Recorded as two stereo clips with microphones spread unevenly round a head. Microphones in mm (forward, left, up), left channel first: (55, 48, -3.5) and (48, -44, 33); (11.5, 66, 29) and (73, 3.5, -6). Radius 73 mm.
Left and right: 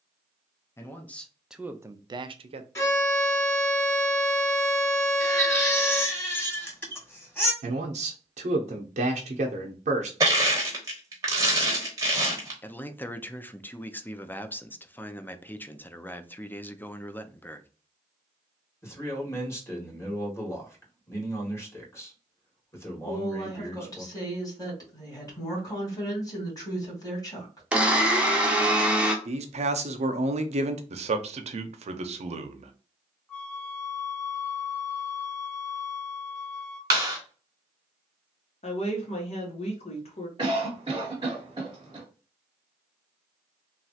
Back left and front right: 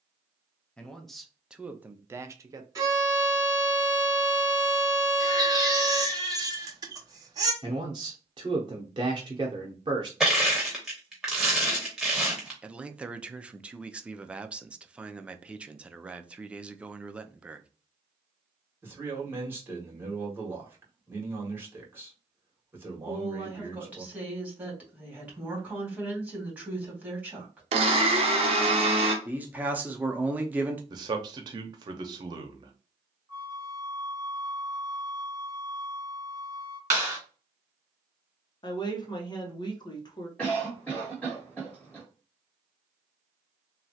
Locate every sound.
0.8 s a man speaking: 40° left, 0.7 m; by 2.6 s 70° right, 0.7 m
2.8 s a violin: 15° left, 2.5 m
5.2 s a baby crying: 10° left, 1.8 m
7.6 s a man speaking: 105° right, 0.6 m
10.2 s crushing: 145° right, 0.7 m
12.6 s a man speaking: 25° left, 0.6 m
18.8 s a man speaking: 20° left, 1.8 m
23.1 s a woman speaking: 30° left, 2 m
27.7 s a blender: 65° right, 0.6 m
29.2 s a man speaking: 95° right, 0.5 m
30.9 s a man speaking: 75° right, 0.7 m
33.3 s a flute: straight ahead, 1.2 m
36.9 s a clap: 125° right, 0.7 m
38.6 s a woman speaking: 90° left, 0.9 m
40.4 s a cough: 150° right, 0.6 m